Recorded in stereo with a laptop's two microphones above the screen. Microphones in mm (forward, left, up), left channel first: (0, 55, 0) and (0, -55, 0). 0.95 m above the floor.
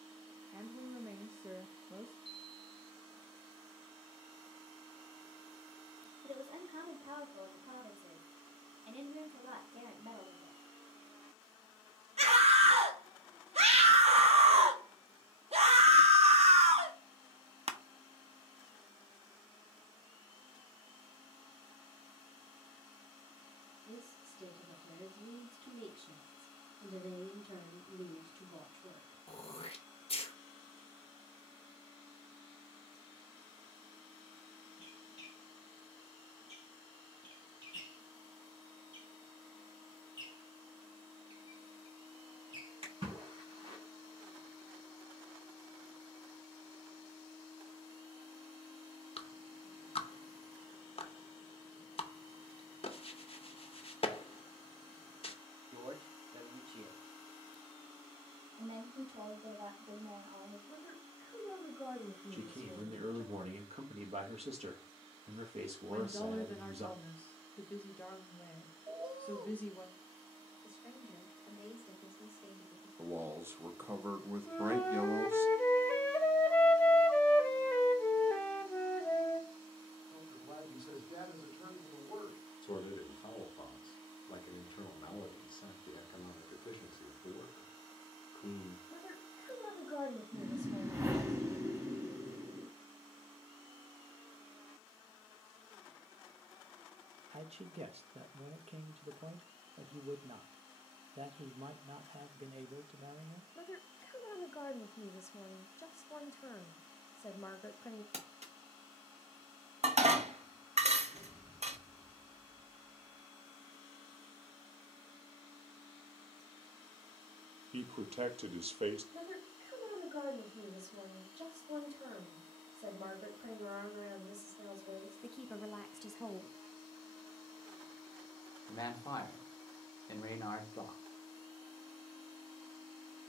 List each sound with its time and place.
0.5 s a woman speaking: 25° right (ahead or behind), 0.5 m
2.2 s a chime: 50° left (ahead or behind), 1.0 m
6.2 s a woman speaking: 80° right, 1.9 m
12.2 s a scream: 75° right (ahead or behind), 1.4 m
17.7 s crushing: 70° right (ahead or behind), 0.6 m
23.9 s a woman speaking: 55° right (ahead or behind), 3.5 m
29.3 s throat clearing: 65° left (ahead or behind), 0.7 m
34.8 s a squeak: 5° right (ahead or behind), 3 m
37.2 s a squeak: 45° right (ahead or behind), 1.1 m
42.8 s a splash: 60° right (ahead or behind), 3.5 m
49.2 s a clap: 60° left (ahead or behind), 0.7 m
55.7 s a man speaking: 50° right (ahead or behind), 1.1 m
58.6 s a woman speaking: 60° right (ahead or behind), 2 m
60.7 s a woman speaking: 10° left (ahead or behind), 1.0 m
62.3 s a man speaking: 75° right (ahead or behind), 0.9 m
65.9 s a woman speaking: 15° left (ahead or behind), 0.8 m
68.9 s a bird: 50° right (ahead or behind), 0.9 m
70.6 s a woman speaking: 10° right (ahead or behind), 2 m
73.0 s a man speaking: 20° right (ahead or behind), 0.6 m
74.5 s a flute: 15° left (ahead or behind), 0.7 m
80.1 s a man speaking: 65° right (ahead or behind), 3.5 m
82.6 s a man speaking: 45° left (ahead or behind), 1.0 m
88.9 s a woman speaking: centre (ahead or behind), 1.2 m
90.3 s a whoosh: 30° right (ahead or behind), 1.1 m
97.3 s a man speaking: 70° right (ahead or behind), 0.6 m
103.5 s a woman speaking: 25° left (ahead or behind), 0.5 m
108.1 s crumpling: 80° right, 0.8 m
109.8 s dishes clattering: 85° right, 0.6 m
111.1 s an explosion: 30° right (ahead or behind), 1.5 m
117.7 s a man speaking: 70° right (ahead or behind), 0.7 m
119.1 s a woman speaking: 75° right (ahead or behind), 2.5 m
125.2 s a woman speaking: 5° left (ahead or behind), 0.6 m
128.7 s a man speaking: 35° left (ahead or behind), 1.0 m